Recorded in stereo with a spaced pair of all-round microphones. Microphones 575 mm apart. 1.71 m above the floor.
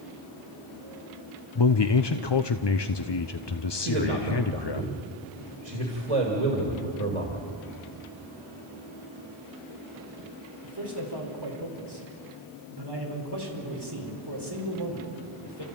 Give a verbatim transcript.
Among the ancient cultured nations of Egypt and Assyrian handicraft, she had fled willingly with her lover. At first I thought it quite hopeless, but I have unquestionably seen for a single moment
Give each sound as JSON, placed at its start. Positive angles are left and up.
{"t": 1.6, "sound": "a man speaking", "side_deg": 45, "distance_m": 0.7}
{"t": 3.9, "sound": "a man speaking", "side_deg": -80, "distance_m": 2.5}
{"t": 10.6, "sound": "a man speaking", "side_deg": -40, "distance_m": 5.0}